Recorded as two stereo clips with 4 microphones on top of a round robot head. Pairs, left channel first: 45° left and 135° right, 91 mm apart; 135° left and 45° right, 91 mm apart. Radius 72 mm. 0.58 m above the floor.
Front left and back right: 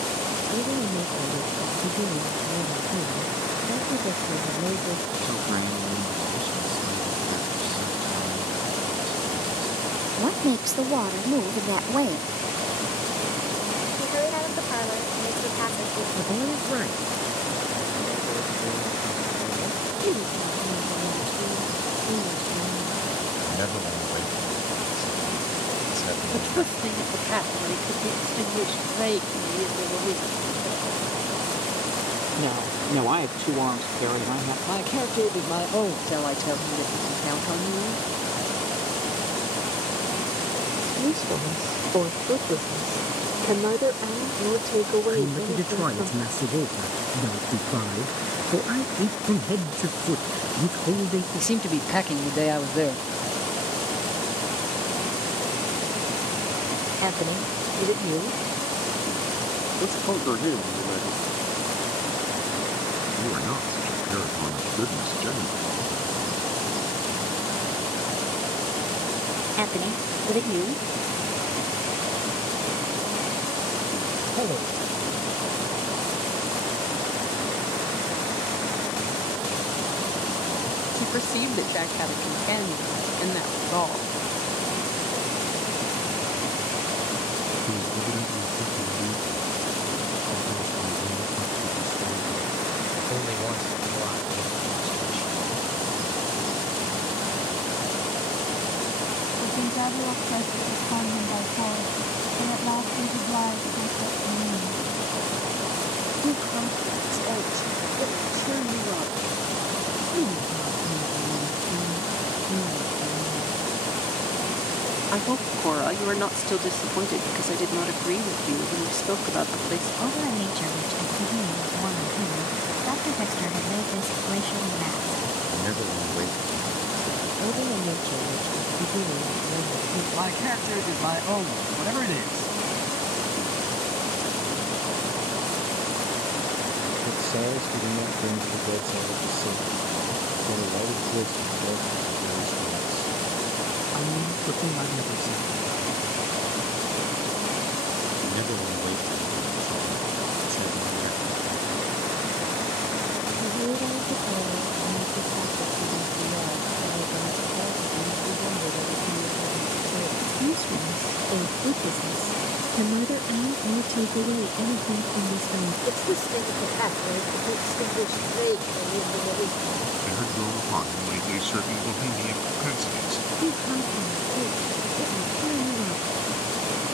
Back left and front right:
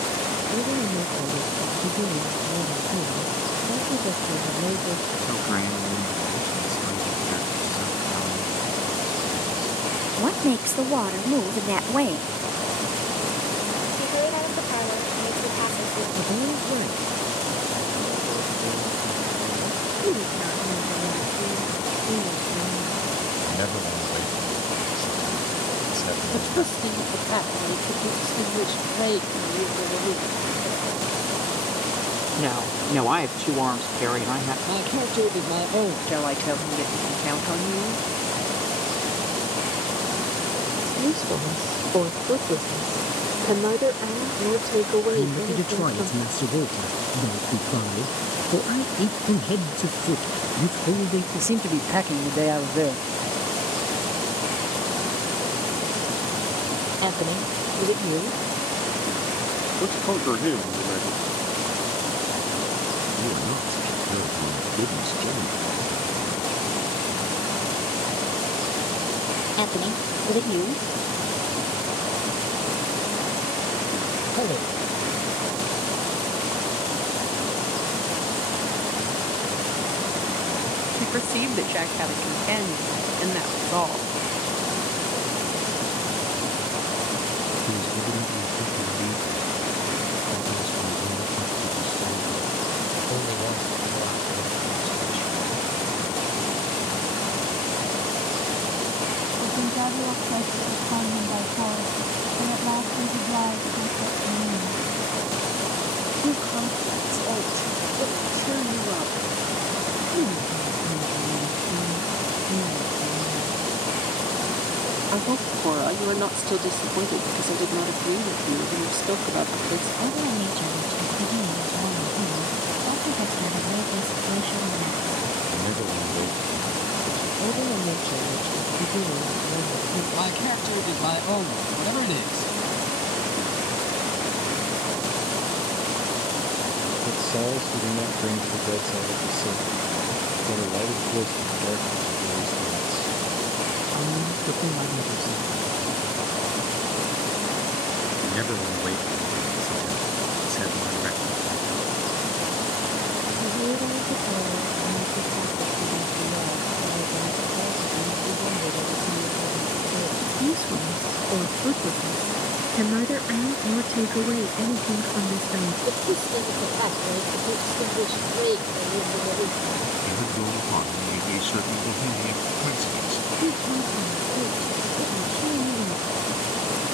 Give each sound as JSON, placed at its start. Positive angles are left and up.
{"t": 0.5, "sound": "a woman speaking", "azimuth_deg": -90}
{"t": 5.2, "sound": "a man speaking", "azimuth_deg": -170}
{"t": 10.2, "sound": "a woman speaking", "azimuth_deg": -105}
{"t": 14.0, "sound": "a woman speaking", "azimuth_deg": 110}
{"t": 16.2, "sound": "a man speaking", "azimuth_deg": -50}
{"t": 20.0, "sound": "a woman speaking", "azimuth_deg": -115}
{"t": 23.4, "sound": "a man speaking", "azimuth_deg": 95}
{"t": 26.3, "sound": "a man speaking", "azimuth_deg": 155}
{"t": 32.4, "sound": "a woman speaking", "azimuth_deg": -125}
{"t": 34.6, "sound": "a man speaking", "azimuth_deg": -25}
{"t": 36.1, "sound": "a woman speaking", "azimuth_deg": 70}
{"t": 40.8, "sound": "a woman speaking", "azimuth_deg": -90}
{"t": 45.1, "sound": "a man speaking", "azimuth_deg": 160}
{"t": 51.3, "sound": "a man speaking", "azimuth_deg": -30}
{"t": 57.0, "sound": "a woman speaking", "azimuth_deg": -85}
{"t": 59.8, "sound": "a man speaking", "azimuth_deg": 75}
{"t": 63.2, "sound": "a man speaking", "azimuth_deg": -60}
{"t": 69.6, "sound": "a woman speaking", "azimuth_deg": 165}
{"t": 74.4, "sound": "a man speaking", "azimuth_deg": 175}
{"t": 81.0, "sound": "a woman speaking", "azimuth_deg": 10}
{"t": 87.7, "sound": "a man speaking", "azimuth_deg": 105}
{"t": 93.1, "sound": "a man speaking", "azimuth_deg": 140}
{"t": 99.4, "sound": "a woman speaking", "azimuth_deg": 0}
{"t": 106.2, "sound": "a woman speaking", "azimuth_deg": -90}
{"t": 110.1, "sound": "a woman speaking", "azimuth_deg": -60}
{"t": 115.1, "sound": "a woman speaking", "azimuth_deg": -35}
{"t": 120.0, "sound": "a woman speaking", "azimuth_deg": -45}
{"t": 125.5, "sound": "a man speaking", "azimuth_deg": -70}
{"t": 127.4, "sound": "a woman speaking", "azimuth_deg": 180}
{"t": 130.1, "sound": "a man speaking", "azimuth_deg": 160}
{"t": 137.1, "sound": "a man speaking", "azimuth_deg": -125}
{"t": 143.9, "sound": "a man speaking", "azimuth_deg": -10}
{"t": 148.2, "sound": "a man speaking", "azimuth_deg": -140}
{"t": 153.4, "sound": "a woman speaking", "azimuth_deg": -80}
{"t": 160.2, "sound": "a woman speaking", "azimuth_deg": -120}
{"t": 165.8, "sound": "a man speaking", "azimuth_deg": -10}
{"t": 170.1, "sound": "a man speaking", "azimuth_deg": 140}
{"t": 173.4, "sound": "a woman speaking", "azimuth_deg": -60}